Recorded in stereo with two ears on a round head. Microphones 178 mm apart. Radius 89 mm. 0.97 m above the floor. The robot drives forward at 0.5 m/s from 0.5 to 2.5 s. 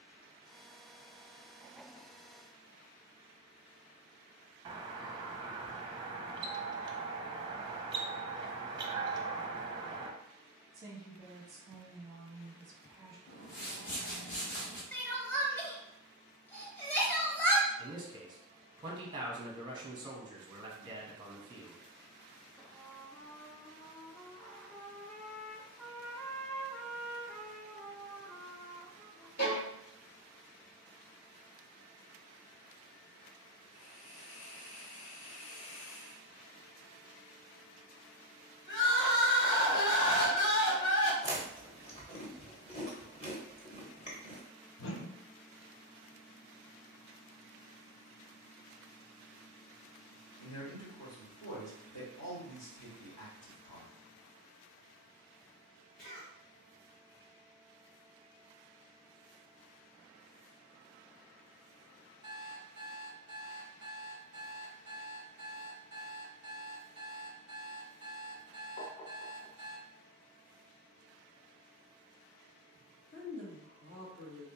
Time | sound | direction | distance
4.7 | a doorbell | 20° right (ahead or behind) | 0.6 m
10.7 | a woman speaking | 15° right (ahead or behind) | 1.0 m
13.3 | a whoosh | 55° left (ahead or behind) | 1.3 m
14.9 | crying | 10° left (ahead or behind) | 0.8 m
17.8 | a man speaking | 20° right (ahead or behind) | 1.1 m
22.6 | a trumpet | centre (ahead or behind) | 0.6 m
29.4 | a violin | 55° left (ahead or behind) | 1.0 m
33.7 | a hiss | 75° left (ahead or behind) | 0.6 m
38.7 | crying | 45° left (ahead or behind) | 1.6 m
41.2 | chewing | 35° left (ahead or behind) | 1.1 m
44.8 | a whoosh | 65° left (ahead or behind) | 0.5 m
50.4 | a man speaking | 80° left | 2.0 m
56.0 | a cough | 45° left (ahead or behind) | 1.2 m
62.2 | an alarm clock | 25° right (ahead or behind) | 1.4 m
68.8 | tapping | 30° left (ahead or behind) | 0.5 m
73.1 | a woman speaking | 65° left (ahead or behind) | 1.3 m